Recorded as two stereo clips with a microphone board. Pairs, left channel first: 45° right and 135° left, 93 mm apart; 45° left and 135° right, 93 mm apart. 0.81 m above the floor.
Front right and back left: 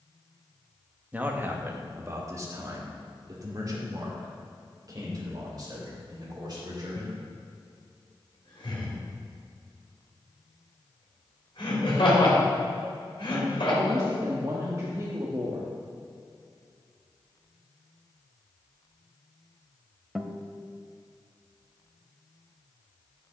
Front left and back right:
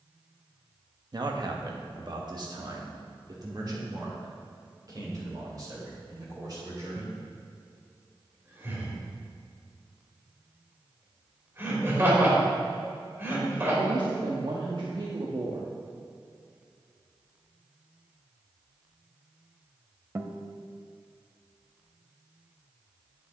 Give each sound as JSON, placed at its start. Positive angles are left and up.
{"t": 1.1, "sound": "a man speaking", "azimuth_deg": -155, "distance_m": 0.9}
{"t": 6.9, "sound": "laughter", "azimuth_deg": -70, "distance_m": 2.5}
{"t": 13.8, "sound": "a woman speaking", "azimuth_deg": -170, "distance_m": 1.0}
{"t": 20.1, "sound": "a guitar", "azimuth_deg": -145, "distance_m": 0.6}